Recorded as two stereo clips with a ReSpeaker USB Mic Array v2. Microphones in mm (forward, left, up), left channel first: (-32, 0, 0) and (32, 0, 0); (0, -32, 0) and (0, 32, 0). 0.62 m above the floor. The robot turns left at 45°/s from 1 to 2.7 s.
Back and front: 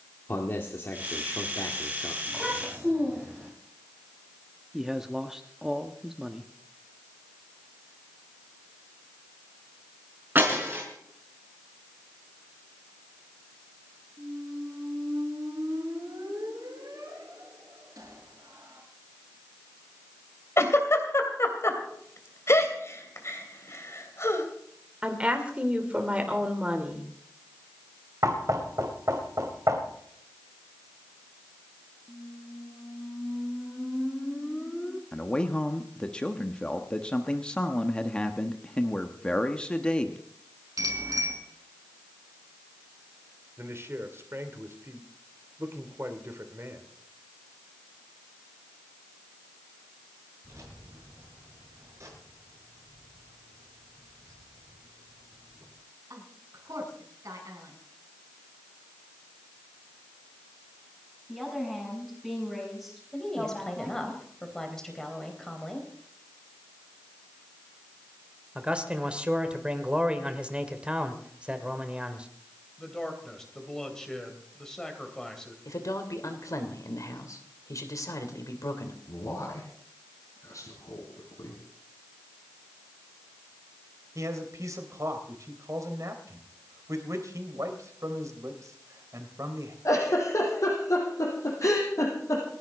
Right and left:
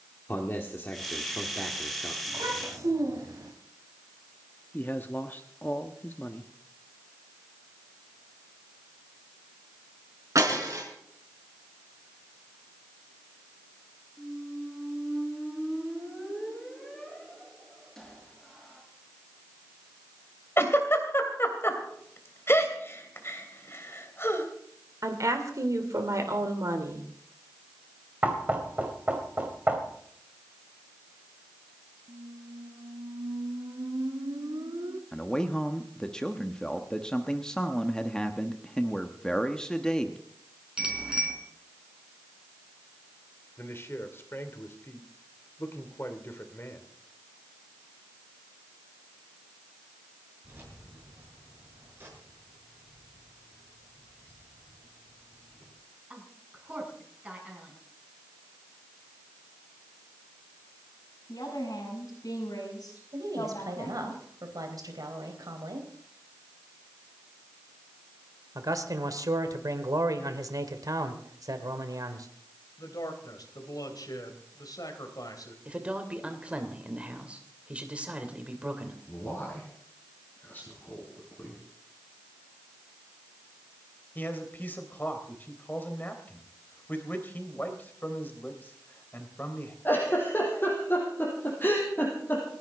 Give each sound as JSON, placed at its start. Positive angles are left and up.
{"t": 0.3, "sound": "a man speaking", "azimuth_deg": -140, "distance_m": 1.6}
{"t": 2.2, "sound": "a child speaking", "azimuth_deg": 90, "distance_m": 3.5}
{"t": 4.7, "sound": "a man speaking", "azimuth_deg": -75, "distance_m": 1.1}
{"t": 10.3, "sound": "breaking glass", "azimuth_deg": 55, "distance_m": 5.0}
{"t": 14.2, "sound": "a squeak", "azimuth_deg": -5, "distance_m": 5.5}
{"t": 20.6, "sound": "a giggle", "azimuth_deg": -140, "distance_m": 2.5}
{"t": 25.0, "sound": "a woman speaking", "azimuth_deg": 65, "distance_m": 2.5}
{"t": 28.2, "sound": "knocking", "azimuth_deg": 25, "distance_m": 3.0}
{"t": 32.1, "sound": "a squeak", "azimuth_deg": 100, "distance_m": 1.8}
{"t": 35.1, "sound": "a man speaking", "azimuth_deg": -150, "distance_m": 1.0}
{"t": 40.8, "sound": "a bicycle bell", "azimuth_deg": 15, "distance_m": 5.0}
{"t": 43.6, "sound": "a man speaking", "azimuth_deg": -40, "distance_m": 2.5}
{"t": 50.4, "sound": "keys jangling", "azimuth_deg": 35, "distance_m": 7.0}
{"t": 56.1, "sound": "a woman speaking", "azimuth_deg": 20, "distance_m": 6.0}
{"t": 61.3, "sound": "a woman speaking", "azimuth_deg": -100, "distance_m": 5.5}
{"t": 63.1, "sound": "a woman speaking", "azimuth_deg": 95, "distance_m": 3.5}
{"t": 68.5, "sound": "a man speaking", "azimuth_deg": 70, "distance_m": 1.8}
{"t": 72.8, "sound": "a man speaking", "azimuth_deg": -100, "distance_m": 2.5}
{"t": 75.7, "sound": "a man speaking", "azimuth_deg": 160, "distance_m": 2.5}
{"t": 79.0, "sound": "a man speaking", "azimuth_deg": -150, "distance_m": 5.5}
{"t": 84.2, "sound": "a man speaking", "azimuth_deg": -30, "distance_m": 3.0}
{"t": 89.8, "sound": "a giggle", "azimuth_deg": -150, "distance_m": 5.5}